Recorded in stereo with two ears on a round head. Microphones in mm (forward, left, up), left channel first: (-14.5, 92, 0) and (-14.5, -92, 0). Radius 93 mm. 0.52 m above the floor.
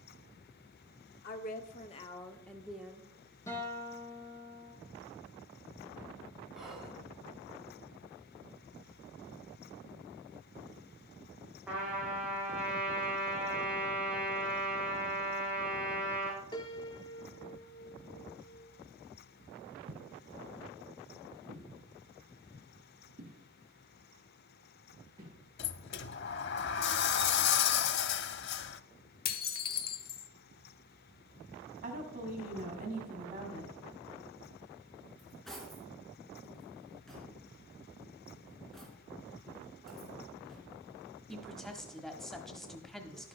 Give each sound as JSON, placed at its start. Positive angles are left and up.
{"t": 1.2, "sound": "a woman speaking", "side_deg": 50, "distance_m": 1.1}
{"t": 3.5, "sound": "a guitar", "side_deg": 15, "distance_m": 5.0}
{"t": 6.5, "sound": "whispering", "side_deg": -5, "distance_m": 4.5}
{"t": 11.7, "sound": "a trumpet", "side_deg": -5, "distance_m": 6.0}
{"t": 16.5, "sound": "a piano", "side_deg": 20, "distance_m": 0.8}
{"t": 19.9, "sound": "footsteps", "side_deg": -70, "distance_m": 5.0}
{"t": 25.6, "sound": "a sliding door", "side_deg": 55, "distance_m": 0.5}
{"t": 29.2, "sound": "dishes clattering", "side_deg": 50, "distance_m": 0.9}
{"t": 31.8, "sound": "a woman speaking", "side_deg": -40, "distance_m": 1.6}
{"t": 35.2, "sound": "cutlery clinking", "side_deg": 0, "distance_m": 3.5}
{"t": 41.3, "sound": "a woman speaking", "side_deg": 0, "distance_m": 1.1}